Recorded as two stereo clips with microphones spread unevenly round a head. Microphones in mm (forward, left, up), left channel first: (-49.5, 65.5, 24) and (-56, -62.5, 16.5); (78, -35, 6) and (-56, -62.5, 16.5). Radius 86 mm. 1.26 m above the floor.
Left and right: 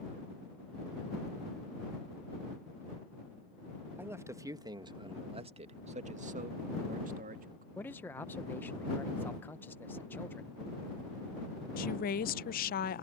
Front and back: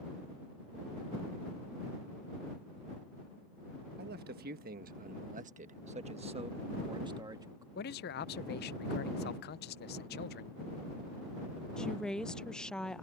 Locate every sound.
4.0 s a man speaking: 165° right; by 7.7 s 105° right
7.8 s a man speaking: 5° left
11.8 s a woman speaking: 100° left